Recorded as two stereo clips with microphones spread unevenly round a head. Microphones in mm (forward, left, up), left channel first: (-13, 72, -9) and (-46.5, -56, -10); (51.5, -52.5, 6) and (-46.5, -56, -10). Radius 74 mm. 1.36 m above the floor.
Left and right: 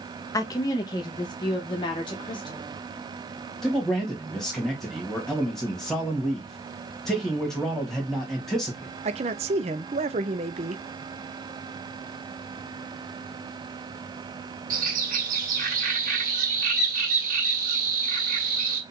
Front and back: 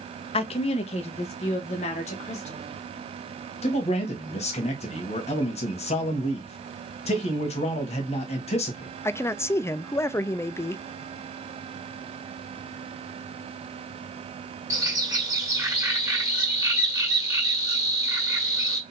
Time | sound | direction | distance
0.3 | a woman speaking | 5° left | 0.6 m
3.6 | a man speaking | 10° right | 1.6 m
9.1 | a man speaking | 65° right | 0.5 m
14.7 | a bird | 115° right | 1.6 m